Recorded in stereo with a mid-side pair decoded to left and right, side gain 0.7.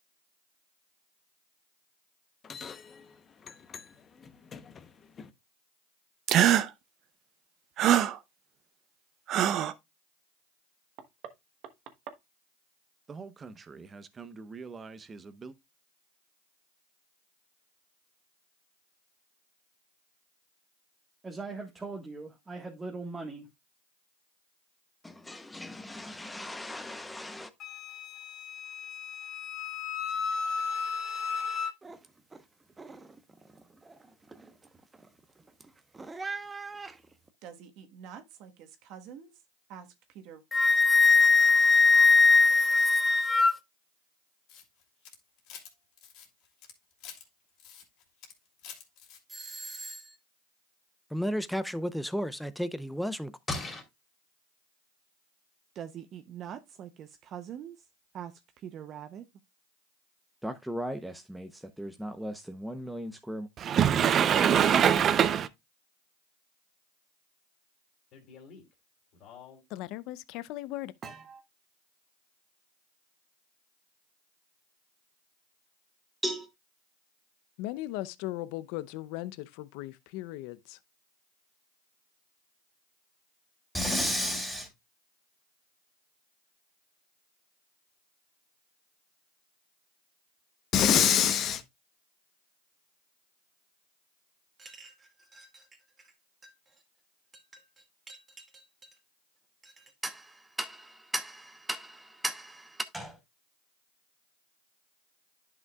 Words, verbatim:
The whole country has come to realize his ability. As I have told you, I had little money. Does he eat nuts like his cousins? Asked Peter. From letters captured with his horse, I take it he was from... Does he eat nuts like his cousins? Asked Peter Rabbit. Doctor Wright estimates that there's not less than one million square... There'd be a leak with all... The letter was carefully worded. Many less durable goods are rented for brief periods.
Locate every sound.
2.4 s a bell: 30° left, 0.8 m
6.3 s a gasp: 50° right, 0.7 m
11.0 s knocking: 55° right, 1.3 m
13.1 s a man speaking: 25° right, 0.9 m
21.2 s a man speaking: 15° right, 1.4 m
25.0 s a toilet flushing: 10° left, 0.8 m
27.6 s a flute: 45° left, 1.3 m
31.8 s a cat meowing: 15° right, 0.9 m
37.4 s a woman speaking: 65° right, 1.4 m
40.5 s a flute: 15° left, 0.7 m
44.5 s a camera shutter: 60° left, 2.5 m
49.3 s a doorbell: 20° right, 2 m
51.1 s a man speaking: straight ahead, 0.6 m
53.5 s a gunshot: 20° left, 2.5 m
55.8 s a woman speaking: 45° right, 0.7 m
60.4 s a man speaking: 5° right, 0.7 m
63.6 s a sliding door: 40° right, 0.6 m
68.1 s a man speaking: 55° left, 3 m
69.7 s a woman speaking: 65° left, 0.6 m
71.0 s a thud: 35° right, 1.3 m
76.2 s a cowbell: 15° right, 3 m
77.6 s a woman speaking: 70° left, 0.6 m
83.8 s breathing: straight ahead, 3.5 m
90.7 s breathing: 45° left, 0.9 m
94.6 s a clink: 25° right, 2.5 m
100.0 s ticking: 10° right, 0.9 m
102.9 s a gunshot: 5° right, 3.5 m